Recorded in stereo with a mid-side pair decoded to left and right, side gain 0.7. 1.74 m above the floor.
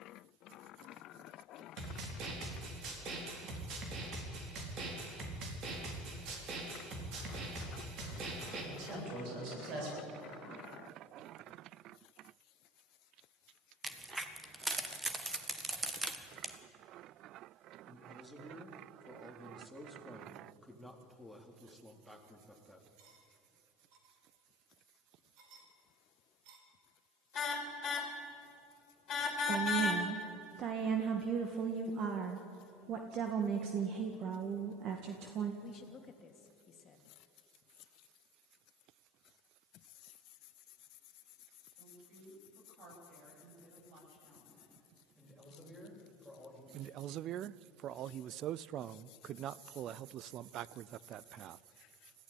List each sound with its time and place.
1.8 s a snare drum: 45° right, 4.5 m
8.6 s a man speaking: 50° right, 8.5 m
13.8 s a crack: 20° right, 1.8 m
17.9 s a man speaking: 5° right, 3.5 m
23.0 s cutlery clinking: 60° right, 4 m
27.4 s a car horn: 35° left, 4 m
29.5 s a woman speaking: 45° right, 1.9 m
35.6 s a woman speaking: 35° left, 2.5 m
41.8 s a woman speaking: 55° right, 10 m
45.2 s a man speaking: straight ahead, 7 m
46.7 s a man speaking: 50° right, 0.6 m